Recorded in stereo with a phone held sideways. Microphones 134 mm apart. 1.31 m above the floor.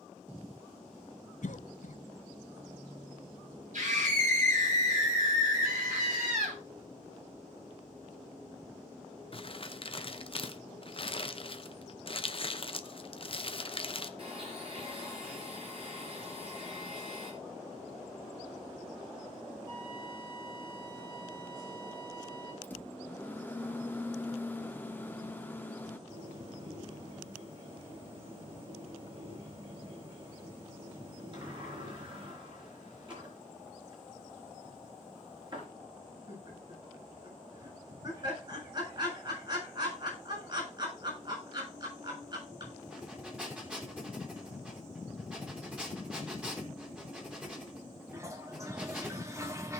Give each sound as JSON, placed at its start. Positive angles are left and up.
{"t": 1.4, "sound": "a cough", "side_deg": 65, "distance_m": 1.0}
{"t": 3.7, "sound": "a scream", "side_deg": -70, "distance_m": 5.5}
{"t": 9.3, "sound": "crumpling", "side_deg": 40, "distance_m": 0.7}
{"t": 14.2, "sound": "a blender", "side_deg": -45, "distance_m": 4.5}
{"t": 19.7, "sound": "a flute", "side_deg": -30, "distance_m": 5.0}
{"t": 22.6, "sound": "a microwave", "side_deg": 15, "distance_m": 0.8}
{"t": 26.1, "sound": "a bird", "side_deg": -45, "distance_m": 6.0}
{"t": 31.3, "sound": "a sliding door", "side_deg": -35, "distance_m": 4.5}
{"t": 36.3, "sound": "laughter", "side_deg": -35, "distance_m": 8.0}
{"t": 42.8, "sound": "breathing", "side_deg": -10, "distance_m": 3.0}
{"t": 48.1, "sound": "a toilet flushing", "side_deg": -20, "distance_m": 1.3}